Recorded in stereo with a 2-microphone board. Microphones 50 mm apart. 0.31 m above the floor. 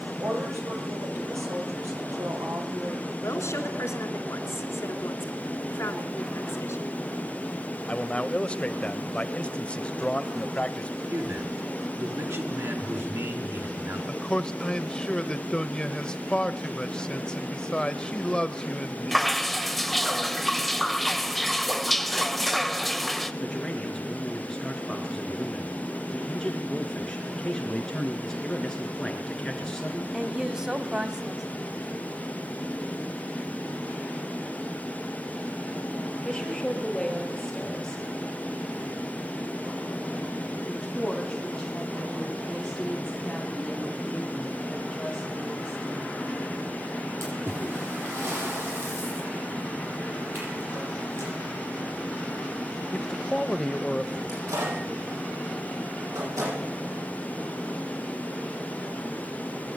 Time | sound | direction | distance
0.2 | a woman speaking | 75° right (ahead or behind) | 7 m
3.2 | a woman speaking | 65° left (ahead or behind) | 3.5 m
7.9 | a man speaking | 25° left (ahead or behind) | 1.0 m
11.1 | a man speaking | 60° right (ahead or behind) | 4.5 m
14.1 | a man speaking | 20° left (ahead or behind) | 1.1 m
19.1 | dripping | 5° left (ahead or behind) | 0.9 m
23.4 | a man speaking | 15° left (ahead or behind) | 4.5 m
30.1 | a woman speaking | 15° right (ahead or behind) | 1.8 m
36.2 | a woman speaking | 15° left (ahead or behind) | 5.5 m
40.7 | a woman speaking | 5° left (ahead or behind) | 3 m
47.2 | a splash | 60° right (ahead or behind) | 10 m
52.9 | a man speaking | 15° left (ahead or behind) | 1.0 m
54.3 | a microwave | 85° right | 9 m